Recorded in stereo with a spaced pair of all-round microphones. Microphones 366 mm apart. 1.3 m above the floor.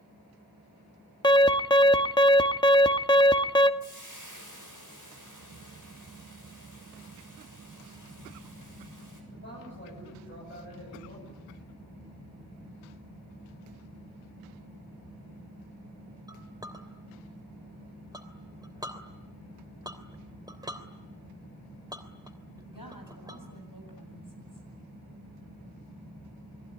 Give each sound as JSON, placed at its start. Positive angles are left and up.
{"t": 1.2, "sound": "an alarm", "side_deg": 10, "distance_m": 1.4}
{"t": 3.8, "sound": "frying", "side_deg": 55, "distance_m": 7.0}
{"t": 9.3, "sound": "a woman speaking", "side_deg": 30, "distance_m": 9.5}
{"t": 16.3, "sound": "a clink", "side_deg": -10, "distance_m": 3.0}
{"t": 22.6, "sound": "a woman speaking", "side_deg": 60, "distance_m": 9.0}